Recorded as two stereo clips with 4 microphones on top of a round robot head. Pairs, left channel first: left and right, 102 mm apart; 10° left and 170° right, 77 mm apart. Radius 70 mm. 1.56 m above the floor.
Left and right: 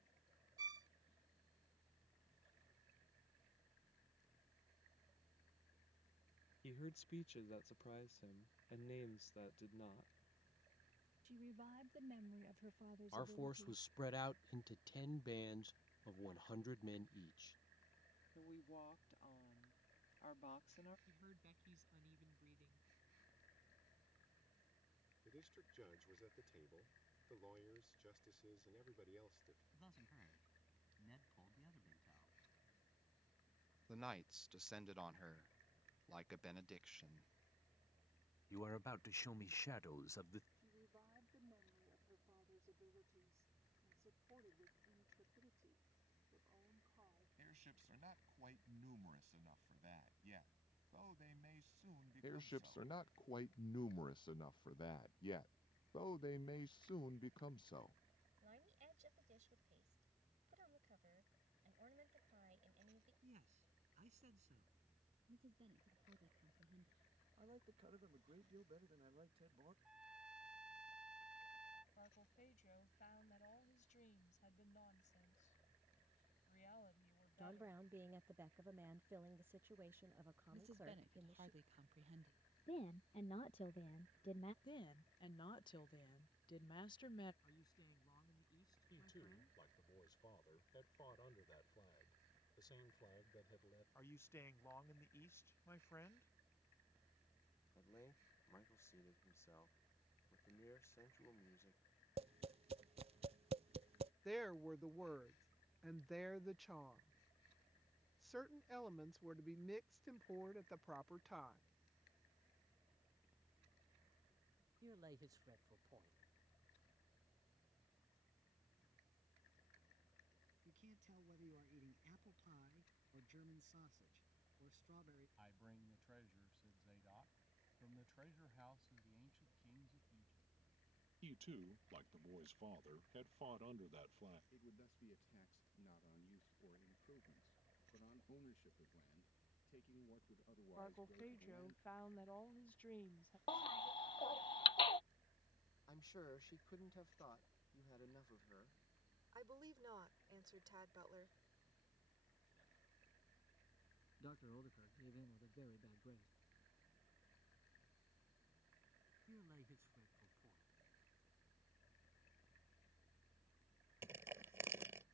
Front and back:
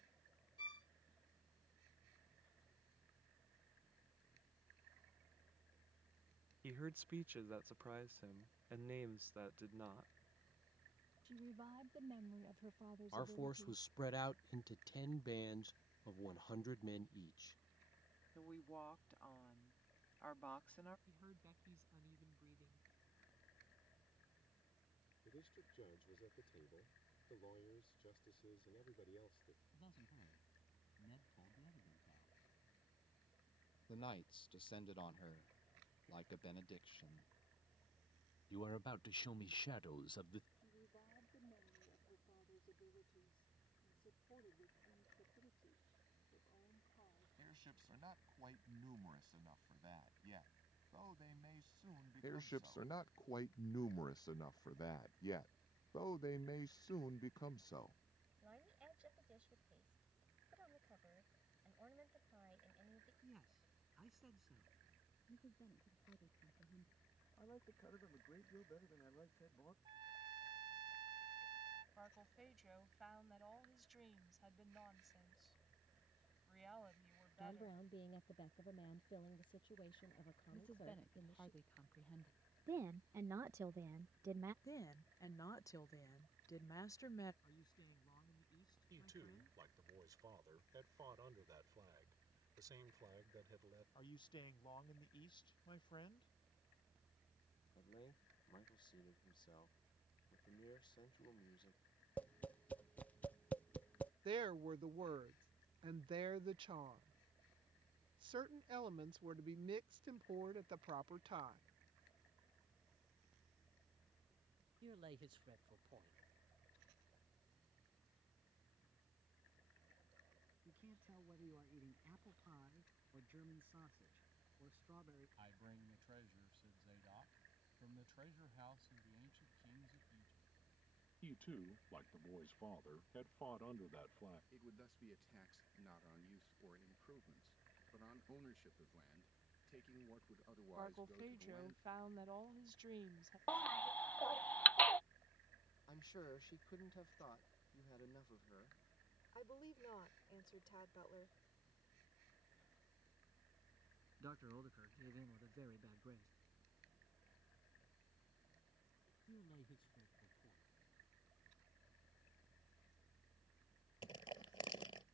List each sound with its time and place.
0.6 s a violin: 35° right
6.6 s a man speaking: 125° left
11.2 s a woman speaking: 115° right
13.1 s a man speaking: 40° left
18.4 s a woman speaking: 80° left
21.1 s a woman speaking: 100° right
25.2 s a man speaking: 5° right
29.7 s a man speaking: 5° left
33.9 s a man speaking: 5° right
38.5 s a man speaking: 30° left
40.6 s a woman speaking: 25° right
47.4 s a man speaking: 120° right
52.2 s a man speaking: 45° left
58.4 s a woman speaking: 90° right
63.2 s a man speaking: 80° right
65.3 s a woman speaking: 55° right
67.4 s a man speaking: 60° right
69.8 s a trumpet: 170° right
72.0 s a woman speaking: 100° left
77.4 s a woman speaking: 20° right
80.5 s a woman speaking: 70° right
82.7 s a woman speaking: 140° left
84.6 s a woman speaking: 50° left
87.4 s a man speaking: 40° left
88.9 s a man speaking: 150° left
94.0 s a man speaking: 25° left
97.8 s a man speaking: 25° left
102.2 s tapping: 65° right
104.2 s a woman speaking: straight behind
114.8 s a man speaking: 150° right
120.7 s a man speaking: 95° right
125.4 s a man speaking: 175° right
131.2 s a man speaking: 65° right
134.5 s a man speaking: 100° left
140.8 s a woman speaking: 170° left
143.5 s a baby crying: 75° left
145.9 s a man speaking: 40° left
149.3 s a woman speaking: 40° right
154.2 s a man speaking: 145° left
159.3 s a man speaking: 20° right
164.0 s crushing: 30° right